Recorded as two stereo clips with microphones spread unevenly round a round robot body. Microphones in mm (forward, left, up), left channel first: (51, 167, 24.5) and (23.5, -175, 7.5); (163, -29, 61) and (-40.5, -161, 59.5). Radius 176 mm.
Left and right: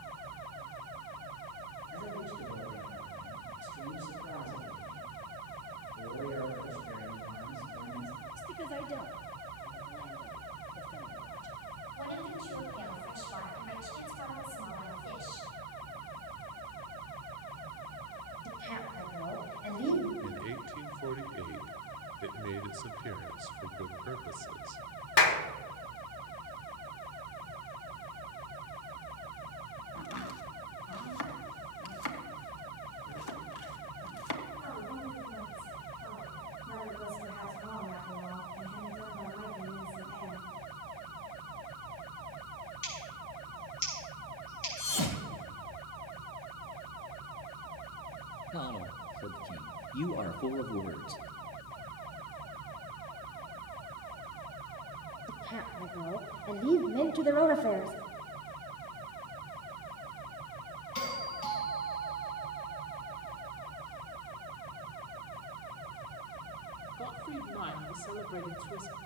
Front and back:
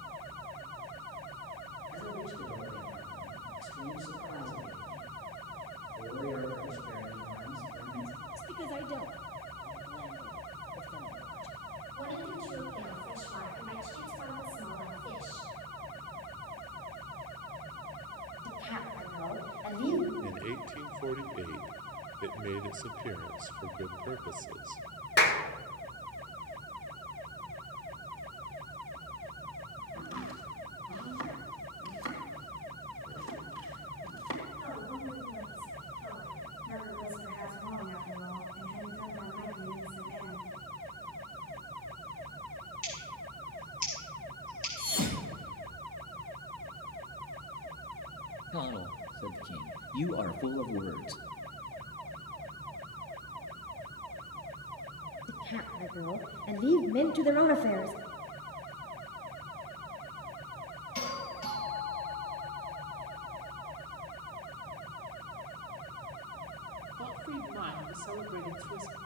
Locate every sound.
1.9 s a man speaking: 25° left, 8.5 m
8.4 s a woman speaking: 45° left, 1.3 m
12.0 s a woman speaking: 100° left, 3.5 m
18.4 s a woman speaking: 20° left, 3 m
20.2 s a man speaking: 115° right, 0.7 m
25.2 s a clap: 80° left, 1.5 m
29.9 s chopping: 110° left, 1.4 m
34.6 s a woman speaking: 5° right, 8.5 m
36.7 s a woman speaking: 10° right, 9 m
42.8 s scissors: 65° left, 5.5 m
44.8 s a thud: 65° left, 2.5 m
48.5 s a man speaking: 35° left, 0.8 m
55.3 s a woman speaking: 10° left, 1.0 m
61.0 s a doorbell: 70° left, 6.5 m
67.0 s a woman speaking: 160° left, 1.1 m